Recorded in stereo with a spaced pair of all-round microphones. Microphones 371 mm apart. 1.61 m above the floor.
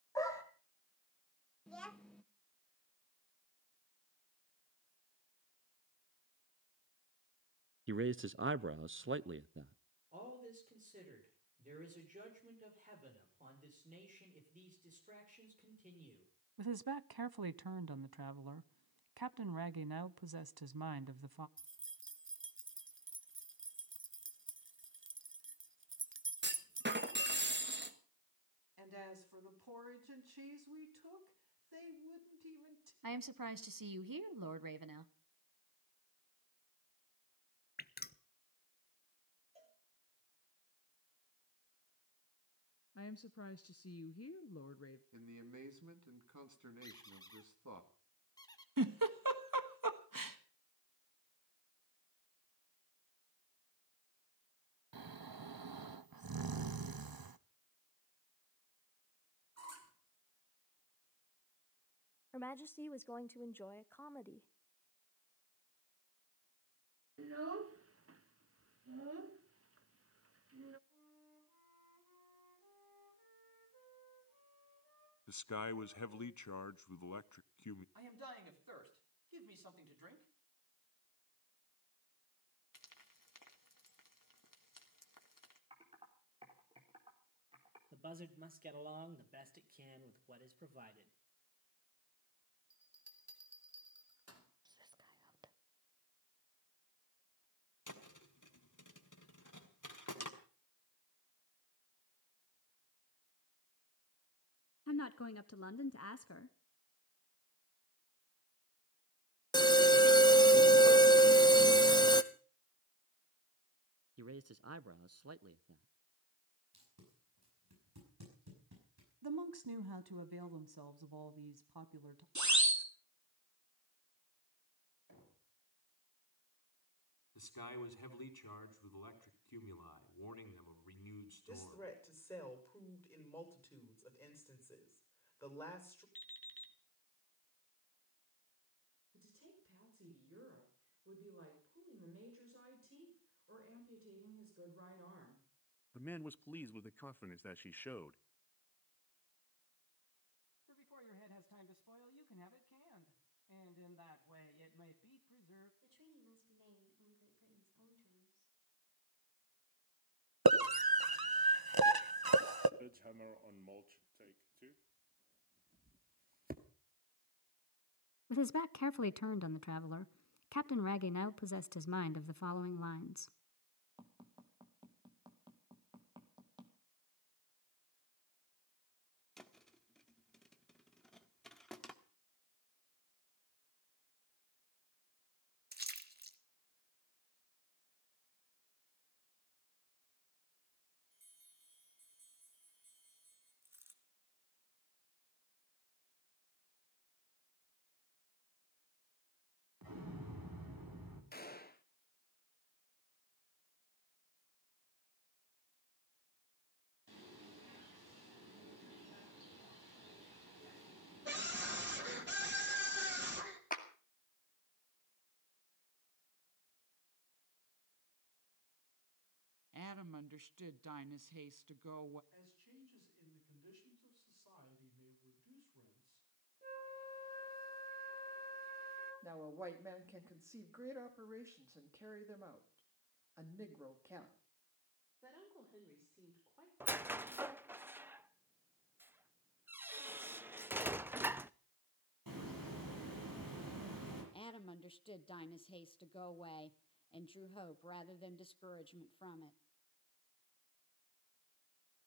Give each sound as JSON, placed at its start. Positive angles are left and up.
{"t": 0.1, "sound": "a dog barking", "side_deg": 10, "distance_m": 3.0}
{"t": 1.7, "sound": "a child speaking", "side_deg": 5, "distance_m": 0.6}
{"t": 7.9, "sound": "a man speaking", "side_deg": -35, "distance_m": 0.6}
{"t": 10.1, "sound": "a man speaking", "side_deg": -20, "distance_m": 5.5}
{"t": 16.6, "sound": "a woman speaking", "side_deg": -75, "distance_m": 0.8}
{"t": 21.6, "sound": "keys jangling", "side_deg": -35, "distance_m": 0.6}
{"t": 26.4, "sound": "a clunk", "side_deg": -30, "distance_m": 1.5}
{"t": 28.8, "sound": "a woman speaking", "side_deg": -80, "distance_m": 4.5}
{"t": 33.0, "sound": "a woman speaking", "side_deg": -60, "distance_m": 1.1}
{"t": 37.8, "sound": "dripping", "side_deg": 25, "distance_m": 0.5}
{"t": 39.5, "sound": "a cowbell", "side_deg": -15, "distance_m": 6.5}
{"t": 43.0, "sound": "a woman speaking", "side_deg": 40, "distance_m": 0.7}
{"t": 45.1, "sound": "a man speaking", "side_deg": -50, "distance_m": 2.5}
{"t": 46.8, "sound": "a squeak", "side_deg": 10, "distance_m": 1.3}
{"t": 48.8, "sound": "a giggle", "side_deg": -60, "distance_m": 1.4}
{"t": 54.9, "sound": "snoring", "side_deg": -70, "distance_m": 0.7}
{"t": 59.6, "sound": "a squeak", "side_deg": -45, "distance_m": 3.5}
{"t": 62.3, "sound": "a woman speaking", "side_deg": 5, "distance_m": 0.8}
{"t": 67.2, "sound": "a child speaking", "side_deg": -40, "distance_m": 0.5}
{"t": 70.9, "sound": "a flute", "side_deg": -80, "distance_m": 7.0}
{"t": 75.3, "sound": "a man speaking", "side_deg": 50, "distance_m": 0.7}
{"t": 78.0, "sound": "a man speaking", "side_deg": -65, "distance_m": 3.5}
{"t": 82.7, "sound": "frying", "side_deg": 60, "distance_m": 2.5}
{"t": 85.7, "sound": "typing on a keyboard", "side_deg": -15, "distance_m": 3.5}
{"t": 87.9, "sound": "a man speaking", "side_deg": -25, "distance_m": 2.5}
{"t": 92.7, "sound": "a bell", "side_deg": -40, "distance_m": 3.5}
{"t": 94.7, "sound": "whispering", "side_deg": -10, "distance_m": 0.5}
{"t": 97.9, "sound": "a thud", "side_deg": 55, "distance_m": 2.5}
{"t": 104.9, "sound": "a woman speaking", "side_deg": 40, "distance_m": 0.8}
{"t": 109.5, "sound": "an alarm", "side_deg": 10, "distance_m": 0.9}
{"t": 114.2, "sound": "a man speaking", "side_deg": -40, "distance_m": 0.7}
{"t": 116.7, "sound": "tape being pulled", "side_deg": -85, "distance_m": 9.0}
{"t": 119.2, "sound": "a woman speaking", "side_deg": -85, "distance_m": 1.3}
{"t": 122.3, "sound": "a siren", "side_deg": -50, "distance_m": 3.0}
{"t": 125.1, "sound": "knocking", "side_deg": -65, "distance_m": 7.5}
{"t": 127.3, "sound": "a man speaking", "side_deg": 75, "distance_m": 4.5}
{"t": 131.5, "sound": "a woman speaking", "side_deg": 5, "distance_m": 6.5}
{"t": 136.2, "sound": "an alarm clock", "side_deg": 40, "distance_m": 2.0}
{"t": 139.1, "sound": "a woman speaking", "side_deg": -35, "distance_m": 6.0}
{"t": 145.9, "sound": "a man speaking", "side_deg": 5, "distance_m": 0.5}
{"t": 150.7, "sound": "a man speaking", "side_deg": 75, "distance_m": 2.0}
{"t": 155.8, "sound": "a woman speaking", "side_deg": -65, "distance_m": 8.0}
{"t": 160.4, "sound": "a scream", "side_deg": -75, "distance_m": 1.2}
{"t": 162.8, "sound": "hammering", "side_deg": -25, "distance_m": 1.2}
{"t": 168.3, "sound": "a woman speaking", "side_deg": 45, "distance_m": 0.7}
{"t": 174.0, "sound": "tapping", "side_deg": -10, "distance_m": 2.0}
{"t": 179.4, "sound": "a thud", "side_deg": 0, "distance_m": 1.5}
{"t": 185.7, "sound": "a splash", "side_deg": -25, "distance_m": 1.3}
{"t": 191.1, "sound": "a bell", "side_deg": -55, "distance_m": 5.5}
{"t": 193.6, "sound": "a dropped coin", "side_deg": -5, "distance_m": 2.5}
{"t": 199.8, "sound": "an explosion", "side_deg": -65, "distance_m": 3.5}
{"t": 201.3, "sound": "a gunshot", "side_deg": 25, "distance_m": 1.0}
{"t": 207.1, "sound": "a bird", "side_deg": -85, "distance_m": 7.5}
{"t": 211.2, "sound": "a scream", "side_deg": -30, "distance_m": 3.0}
{"t": 213.7, "sound": "a clap", "side_deg": 20, "distance_m": 2.5}
{"t": 219.7, "sound": "a woman speaking", "side_deg": -60, "distance_m": 0.8}
{"t": 222.3, "sound": "a man speaking", "side_deg": -75, "distance_m": 8.5}
{"t": 226.6, "sound": "a flute", "side_deg": -25, "distance_m": 6.5}
{"t": 229.2, "sound": "a woman speaking", "side_deg": -5, "distance_m": 3.5}
{"t": 235.2, "sound": "a woman speaking", "side_deg": -5, "distance_m": 5.5}
{"t": 236.8, "sound": "a squeak", "side_deg": -5, "distance_m": 0.6}
{"t": 242.3, "sound": "a hiss", "side_deg": -60, "distance_m": 7.5}
{"t": 244.3, "sound": "a woman speaking", "side_deg": 15, "distance_m": 1.4}